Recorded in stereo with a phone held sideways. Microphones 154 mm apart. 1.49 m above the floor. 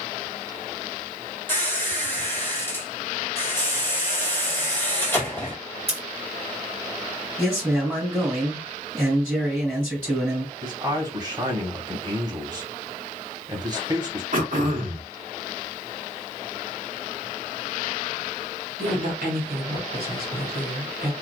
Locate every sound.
1.5 s a squeak: 15° left (ahead or behind), 1.1 m
5.9 s scissors: 40° right (ahead or behind), 1.3 m
7.4 s a man speaking: 10° right (ahead or behind), 1.4 m
10.6 s a man speaking: 30° right (ahead or behind), 1.4 m
14.3 s throat clearing: 65° right (ahead or behind), 1.2 m
18.8 s a woman speaking: 75° right (ahead or behind), 1.5 m